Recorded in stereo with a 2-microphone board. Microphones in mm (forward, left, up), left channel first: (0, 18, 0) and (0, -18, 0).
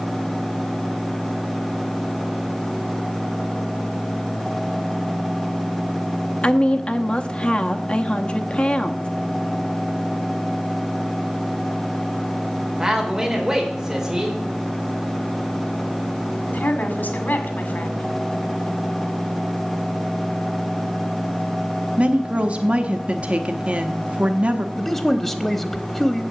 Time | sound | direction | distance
6.4 | a woman speaking | 35° left (ahead or behind) | 0.8 m
12.8 | a man speaking | 15° right (ahead or behind) | 3 m
16.5 | a woman speaking | 60° left (ahead or behind) | 2 m
22.0 | a woman speaking | 35° right (ahead or behind) | 0.8 m
24.8 | a man speaking | 10° left (ahead or behind) | 0.8 m